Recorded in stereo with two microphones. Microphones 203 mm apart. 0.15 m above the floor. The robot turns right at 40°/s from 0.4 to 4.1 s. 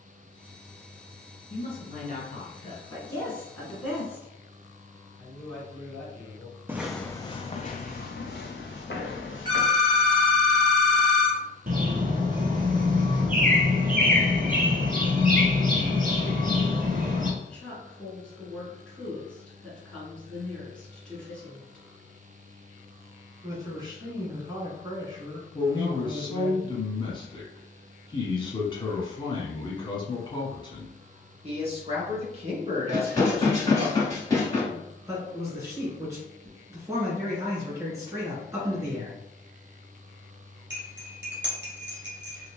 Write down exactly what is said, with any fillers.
You must find our hot cup. But yes, at the best. I knew I'd wear that girdle. Chuck holds the word truest that comes the nearest to fitting it. With her scene of high pressure... For we were so domestic. He's so terrifyingly cosmopolitan. He is Scrapper the Kingbird, as far as we know. But it was the sheep, which... before my very eyes were carried straight up, up into the air.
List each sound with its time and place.
1.5 s a man speaking: 75° left, 1.5 m; by 2.8 s 125° left, 1.5 m
2.9 s a woman speaking: 145° left, 1.6 m; by 4.3 s 165° right, 1.6 m
5.2 s a man speaking: 15° left (ahead or behind), 1.9 m
6.7 s footsteps: 10° right (ahead or behind), 0.5 m; by 9.6 s 70° left (ahead or behind), 1.5 m
9.4 s a phone ringing: 25° right (ahead or behind), 1.9 m
11.7 s a bird: 45° right (ahead or behind), 0.7 m
17.4 s a woman speaking: 5° left (ahead or behind), 2.0 m
23.4 s a man speaking: 20° right (ahead or behind), 1.2 m
25.6 s a man speaking: 25° left (ahead or behind), 1.1 m
31.4 s a man speaking: 30° right (ahead or behind), 1.4 m
32.9 s dishes clattering: 20° left (ahead or behind), 1.4 m
34.7 s a man speaking: 15° right (ahead or behind), 1.9 m
40.7 s cutlery clinking: 65° right (ahead or behind), 1.5 m